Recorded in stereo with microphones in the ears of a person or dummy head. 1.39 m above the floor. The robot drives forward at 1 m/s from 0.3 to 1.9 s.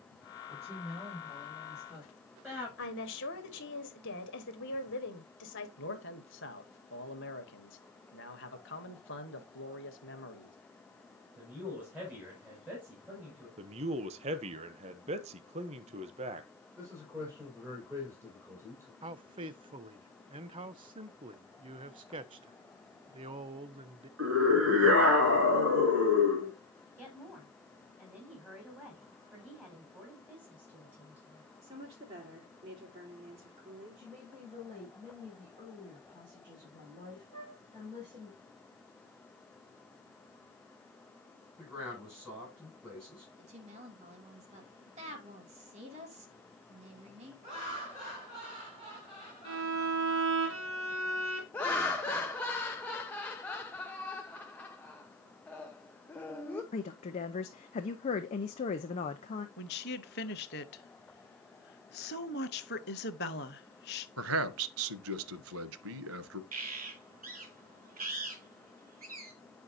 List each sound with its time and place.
0.5 s a woman speaking: 10° right (ahead or behind), 5 m
2.8 s a woman speaking: 60° left (ahead or behind), 1.3 m
5.8 s a man speaking: 65° left (ahead or behind), 0.8 m
11.4 s a man speaking: 10° right (ahead or behind), 4.5 m
13.6 s a man speaking: 35° right (ahead or behind), 0.6 m
16.8 s a man speaking: 15° right (ahead or behind), 5 m
19.0 s a man speaking: 25° right (ahead or behind), 0.5 m
24.2 s a scream: 85° right, 2.5 m
27.0 s a woman speaking: 5° right (ahead or behind), 4.5 m
31.6 s a woman speaking: 35° right (ahead or behind), 3 m
34.0 s a woman speaking: 35° right (ahead or behind), 5.5 m
37.3 s a flute: 35° right (ahead or behind), 5 m
41.6 s a man speaking: 10° right (ahead or behind), 6 m
43.4 s a woman speaking: 35° right (ahead or behind), 2.5 m
47.4 s laughter: 30° right (ahead or behind), 5 m
49.5 s a violin: 90° right, 1.4 m
51.5 s laughter: 10° left (ahead or behind), 0.9 m
56.7 s a woman speaking: 30° left (ahead or behind), 0.6 m
59.6 s a woman speaking: 55° left (ahead or behind), 0.7 m
64.2 s a man speaking: 80° right, 0.7 m
66.5 s a bird: 45° right (ahead or behind), 1.0 m